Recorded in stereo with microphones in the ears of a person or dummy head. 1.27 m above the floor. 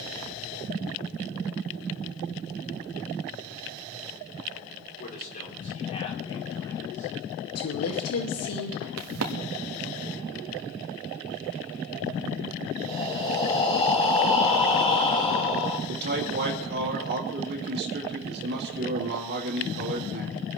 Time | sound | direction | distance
5.0 | a man speaking | 45° left (ahead or behind) | 3.5 m
7.5 | a woman speaking | 80° left | 2 m
9.0 | a crack | 85° right | 1.5 m
12.9 | breathing | 30° left (ahead or behind) | 3 m
15.9 | a man speaking | 50° right (ahead or behind) | 2 m